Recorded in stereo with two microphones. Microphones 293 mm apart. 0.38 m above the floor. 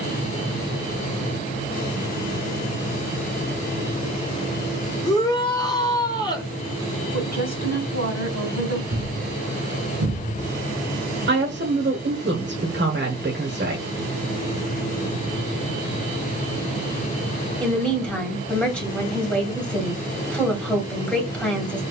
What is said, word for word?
Just enough water over the... I have some little influence with Comrade Bickenstein. In the meantime, the merchant went his way to the city, full of hope and great plans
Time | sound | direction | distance
5.0 | a shout | 15° left (ahead or behind) | 1.4 m
7.1 | a woman speaking | 60° right (ahead or behind) | 2.0 m
8.9 | a thud | 60° right (ahead or behind) | 2.5 m
11.3 | a woman speaking | 35° right (ahead or behind) | 1.3 m
17.6 | a woman speaking | 5° left (ahead or behind) | 2.5 m